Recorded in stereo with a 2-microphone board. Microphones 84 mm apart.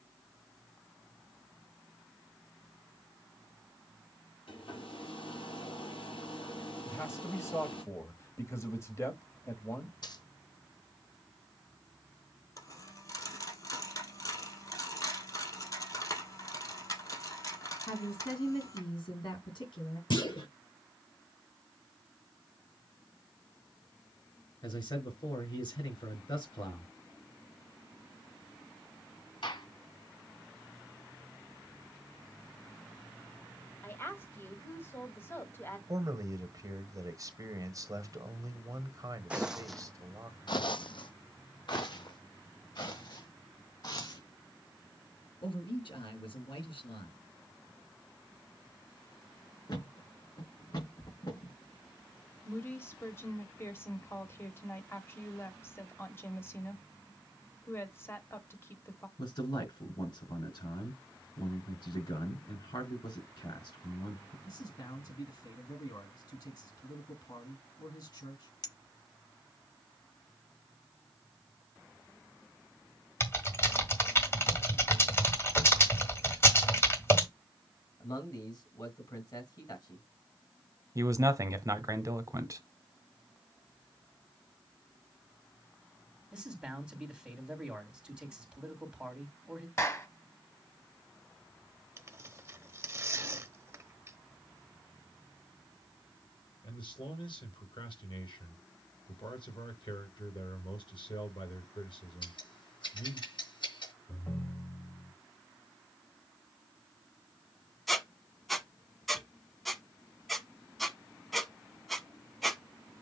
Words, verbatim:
It has to be sought for because of its depth at one. Having set him at ease in that particular. As I said before, he is heading for a dust cloud. I asked you who sold the soap to add. Formerly it appeared that experience left only one kind of space to walk on. Over each eye was a whitish line. Moody Spurgeon McPherson called here tonight after you left, said Aunt Jamesina, who had sat up to keep the box. Was delightful once upon a time. One invented a gun, and hardly was it cast from one. This is bound to be the fate of every artist who takes his political party or his church. Among these was the Princess Hitachi. He was nothing if not grandiloquent. This is bound to be the fate of every artist who takes his political party or his... And the slowness and procrastination, the parts of our character that are most assailed by their criticism, need...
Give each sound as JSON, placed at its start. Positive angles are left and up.
{"t": 4.5, "sound": "a hair dryer", "side_deg": 75, "distance_m": 3.0}
{"t": 6.8, "sound": "a man speaking", "side_deg": 35, "distance_m": 1.7}
{"t": 10.0, "sound": "a dropped coin", "side_deg": 55, "distance_m": 1.6}
{"t": 12.6, "sound": "a dropped coin", "side_deg": 45, "distance_m": 2.5}
{"t": 17.9, "sound": "a woman speaking", "side_deg": 70, "distance_m": 3.5}
{"t": 20.1, "sound": "a clunk", "side_deg": 65, "distance_m": 4.0}
{"t": 24.6, "sound": "a man speaking", "side_deg": 60, "distance_m": 4.5}
{"t": 29.4, "sound": "a gunshot", "side_deg": 60, "distance_m": 2.5}
{"t": 33.8, "sound": "a woman speaking", "side_deg": 25, "distance_m": 1.8}
{"t": 35.9, "sound": "a man speaking", "side_deg": -40, "distance_m": 1.3}
{"t": 39.3, "sound": "footsteps", "side_deg": -15, "distance_m": 0.9}
{"t": 45.4, "sound": "a man speaking", "side_deg": 70, "distance_m": 5.0}
{"t": 49.7, "sound": "a thud", "side_deg": 55, "distance_m": 4.5}
{"t": 52.5, "sound": "a woman speaking", "side_deg": 25, "distance_m": 1.4}
{"t": 59.2, "sound": "a man speaking", "side_deg": 55, "distance_m": 4.5}
{"t": 64.5, "sound": "a man speaking", "side_deg": 50, "distance_m": 4.0}
{"t": 68.6, "sound": "a clink", "side_deg": 50, "distance_m": 0.9}
{"t": 73.2, "sound": "typing on a keyboard", "side_deg": 30, "distance_m": 1.9}
{"t": 78.0, "sound": "a man speaking", "side_deg": 50, "distance_m": 3.0}
{"t": 81.0, "sound": "a man speaking", "side_deg": -40, "distance_m": 1.1}
{"t": 86.3, "sound": "a man speaking", "side_deg": -10, "distance_m": 2.0}
{"t": 89.8, "sound": "a clap", "side_deg": 30, "distance_m": 1.5}
{"t": 92.0, "sound": "tearing paper", "side_deg": -30, "distance_m": 0.8}
{"t": 96.6, "sound": "a man speaking", "side_deg": 65, "distance_m": 4.0}
{"t": 102.2, "sound": "scissors", "side_deg": 65, "distance_m": 3.5}
{"t": 104.1, "sound": "a ringtone", "side_deg": 30, "distance_m": 0.5}
{"t": 107.9, "sound": "a squeak", "side_deg": 5, "distance_m": 0.8}